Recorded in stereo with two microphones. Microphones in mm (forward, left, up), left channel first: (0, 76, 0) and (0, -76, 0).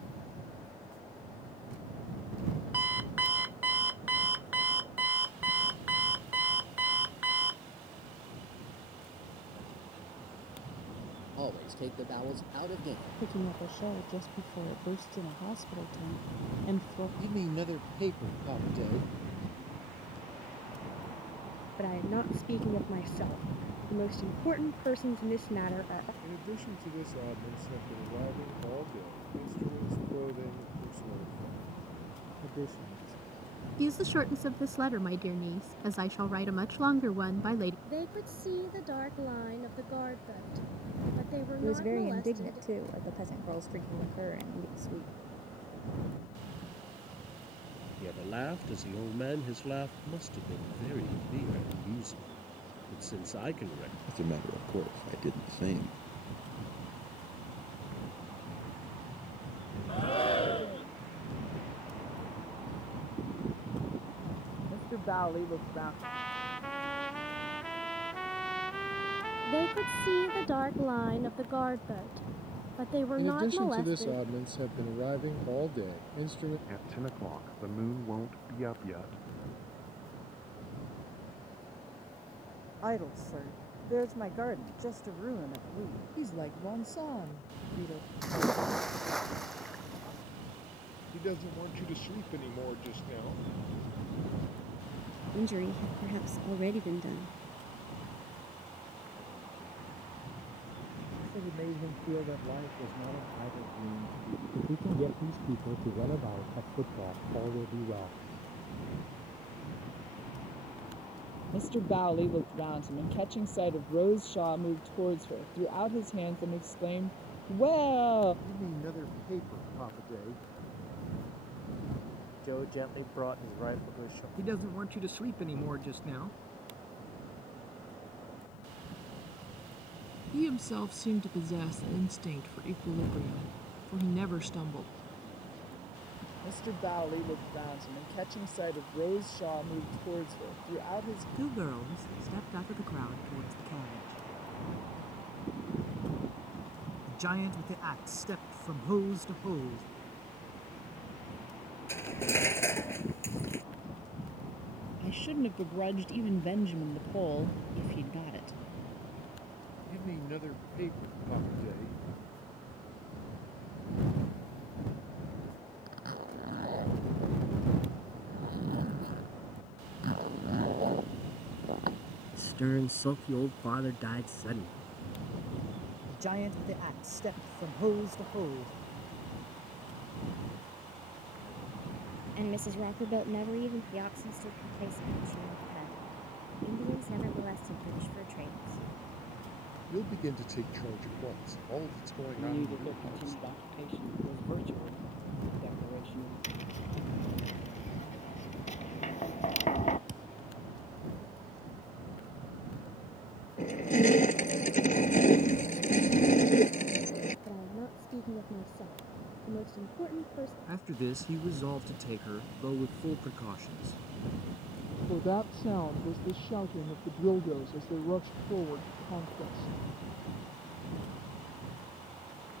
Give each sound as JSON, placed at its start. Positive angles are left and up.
{"t": 2.7, "sound": "an alarm clock", "side_deg": -15}
{"t": 11.4, "sound": "a man speaking", "side_deg": -65}
{"t": 13.2, "sound": "a woman speaking", "side_deg": 55}
{"t": 17.2, "sound": "a man speaking", "side_deg": -40}
{"t": 21.8, "sound": "a woman speaking", "side_deg": 70}
{"t": 26.2, "sound": "a man speaking", "side_deg": -65}
{"t": 32.4, "sound": "a man speaking", "side_deg": -25}
{"t": 33.8, "sound": "a woman speaking", "side_deg": -20}
{"t": 37.9, "sound": "a woman speaking", "side_deg": -80}
{"t": 41.6, "sound": "a woman speaking", "side_deg": -55}
{"t": 48.0, "sound": "a man speaking", "side_deg": -5}
{"t": 54.1, "sound": "a man speaking", "side_deg": -60}
{"t": 59.9, "sound": "a shout", "side_deg": 40}
{"t": 64.7, "sound": "a woman speaking", "side_deg": 25}
{"t": 66.0, "sound": "a trumpet", "side_deg": 5}
{"t": 69.5, "sound": "a woman speaking", "side_deg": -10}
{"t": 73.2, "sound": "a man speaking", "side_deg": -35}
{"t": 76.7, "sound": "a man speaking", "side_deg": -5}
{"t": 82.8, "sound": "a woman speaking", "side_deg": -20}
{"t": 86.2, "sound": "a woman speaking", "side_deg": 25}
{"t": 88.2, "sound": "a splash", "side_deg": 0}
{"t": 91.1, "sound": "a man speaking", "side_deg": 65}
{"t": 95.3, "sound": "a woman speaking", "side_deg": -50}
{"t": 101.2, "sound": "a man speaking", "side_deg": -85}
{"t": 104.5, "sound": "a man speaking", "side_deg": -45}
{"t": 111.5, "sound": "a woman speaking", "side_deg": 40}
{"t": 118.4, "sound": "a man speaking", "side_deg": 10}
{"t": 122.4, "sound": "a man speaking", "side_deg": 30}
{"t": 124.4, "sound": "a man speaking", "side_deg": -10}
{"t": 130.3, "sound": "a woman speaking", "side_deg": 0}
{"t": 136.4, "sound": "a woman speaking", "side_deg": 30}
{"t": 141.3, "sound": "a woman speaking", "side_deg": -20}
{"t": 147.1, "sound": "a man speaking", "side_deg": -20}
{"t": 151.9, "sound": "cutlery clinking", "side_deg": 15}
{"t": 155.0, "sound": "a woman speaking", "side_deg": 50}
{"t": 159.9, "sound": "a man speaking", "side_deg": 75}
{"t": 165.9, "sound": "a zipper", "side_deg": -75}
{"t": 172.3, "sound": "a man speaking", "side_deg": 15}
{"t": 176.1, "sound": "a man speaking", "side_deg": -50}
{"t": 182.4, "sound": "a woman speaking", "side_deg": -70}
{"t": 183.9, "sound": "a woman speaking", "side_deg": -75}
{"t": 189.9, "sound": "a man speaking", "side_deg": 20}
{"t": 192.4, "sound": "a man speaking", "side_deg": 45}
{"t": 196.4, "sound": "tapping", "side_deg": 50}
{"t": 200.1, "sound": "a thud", "side_deg": -60}
{"t": 203.6, "sound": "crushing", "side_deg": 60}
{"t": 207.4, "sound": "a woman speaking", "side_deg": 25}
{"t": 210.7, "sound": "a man speaking", "side_deg": -20}
{"t": 215.1, "sound": "a woman speaking", "side_deg": 30}